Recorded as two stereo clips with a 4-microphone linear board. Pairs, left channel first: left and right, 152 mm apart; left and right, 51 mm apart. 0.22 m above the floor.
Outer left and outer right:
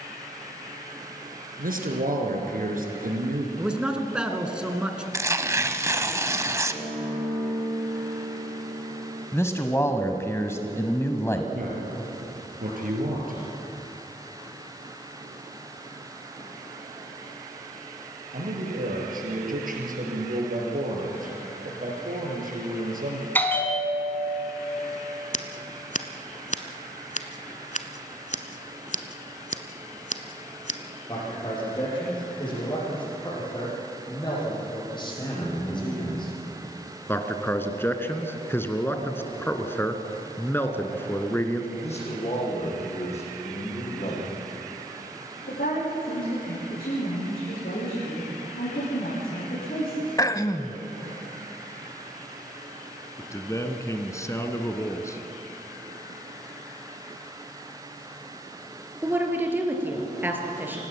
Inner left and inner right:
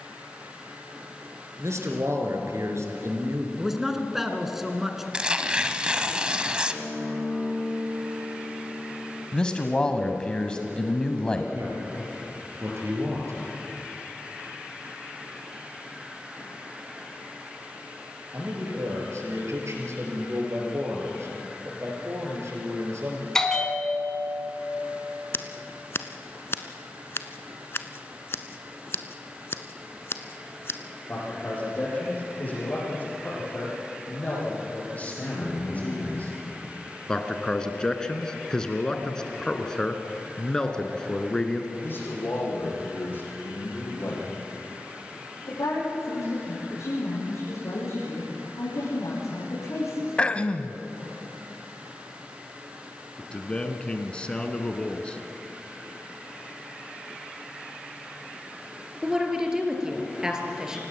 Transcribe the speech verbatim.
Mister Waller appears in the mood. It was not a battle so much. Mister Waller appears in a new light. What do you want? Under the Arabs, the Egyptians had been ruled by foreigners, but by foreigners who were in some... Doctor Carter's invention is reluctant to melt with a stammering disease. Doctor Carr's objections, his reluctance to part with her, melted before the radiant. Mister Waller appears to be like. The guards and the two mountains was well to do by getting outside the traces. But to them came the sound of a voice. But what are we to do with you? Asked the fisherman.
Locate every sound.
1.6 s a man speaking: 65° right (ahead or behind), 3.5 m
3.6 s a man speaking: 5° right (ahead or behind), 2.5 m
5.1 s tearing paper: 20° right (ahead or behind), 1.2 m
6.7 s a guitar: 5° right (ahead or behind), 9 m
9.3 s a man speaking: 20° left (ahead or behind), 1.3 m
11.5 s a man speaking: 65° right (ahead or behind), 4.5 m
18.3 s a man speaking: 65° right (ahead or behind), 5.5 m
23.4 s a bell: 10° left (ahead or behind), 2.5 m
25.3 s scissors: 50° left (ahead or behind), 1.0 m
31.1 s a man speaking: 30° left (ahead or behind), 7.5 m
34.9 s a man speaking: 30° left (ahead or behind), 8.5 m
37.1 s a man speaking: 15° left (ahead or behind), 2 m
41.8 s a man speaking: 45° left (ahead or behind), 8.5 m
45.5 s a woman speaking: 80° left, 10 m
50.2 s throat clearing: 25° left (ahead or behind), 0.8 m
53.2 s a man speaking: 20° left (ahead or behind), 2.0 m
59.0 s a woman speaking: 10° right (ahead or behind), 4 m